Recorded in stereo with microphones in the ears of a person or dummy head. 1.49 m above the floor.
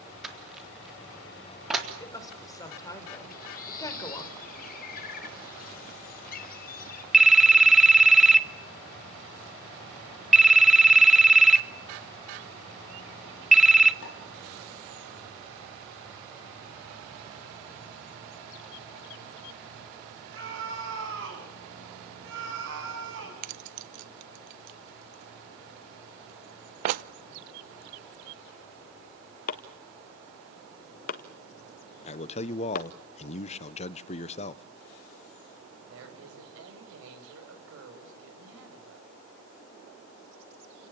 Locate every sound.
0.2 s crushing: centre (ahead or behind), 3.5 m
2.0 s a woman speaking: 25° left (ahead or behind), 4.5 m
3.3 s a bird: 55° left (ahead or behind), 3.5 m
7.1 s a phone ringing: centre (ahead or behind), 1.0 m
14.0 s a pop: 75° left (ahead or behind), 4 m
20.3 s a scream: 75° right (ahead or behind), 10 m
23.4 s keys jangling: 45° right (ahead or behind), 0.6 m
29.5 s chopping: 45° left (ahead or behind), 1.4 m
32.0 s a man speaking: 40° left (ahead or behind), 1.1 m
35.9 s a woman speaking: 80° right, 7 m